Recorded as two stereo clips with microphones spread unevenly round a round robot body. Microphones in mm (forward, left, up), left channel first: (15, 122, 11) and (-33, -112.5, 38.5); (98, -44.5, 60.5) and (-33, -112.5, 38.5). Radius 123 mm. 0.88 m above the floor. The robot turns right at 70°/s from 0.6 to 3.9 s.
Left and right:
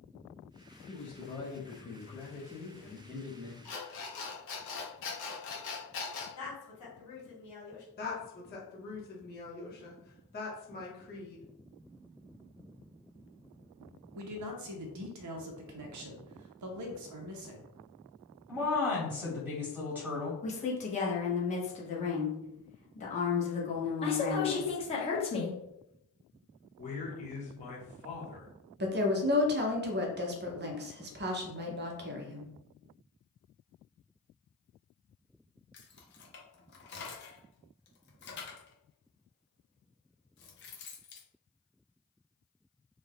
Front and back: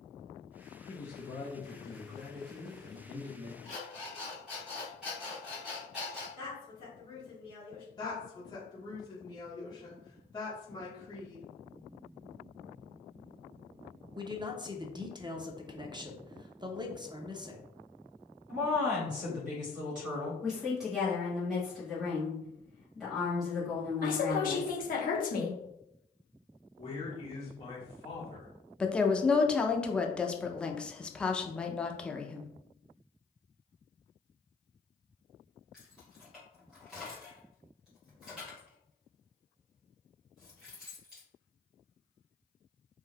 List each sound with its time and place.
0.9 s a man speaking: 30° left, 0.6 m; by 3.5 s 140° right, 0.6 m
3.6 s an alarm clock: 100° left, 1.0 m; by 6.3 s 120° left, 1.0 m
6.4 s a woman speaking: 80° left, 1.9 m
8.0 s a woman speaking: 90° left, 1.1 m
14.2 s a man speaking: 95° right, 0.6 m
18.5 s a woman speaking: 175° left, 1.9 m
20.4 s a woman speaking: 125° left, 1.0 m
24.0 s a woman speaking: 25° left, 1.0 m
26.8 s a man speaking: 60° left, 1.1 m
28.8 s a woman speaking: 65° right, 0.6 m
35.7 s keys jangling: 120° left, 0.8 m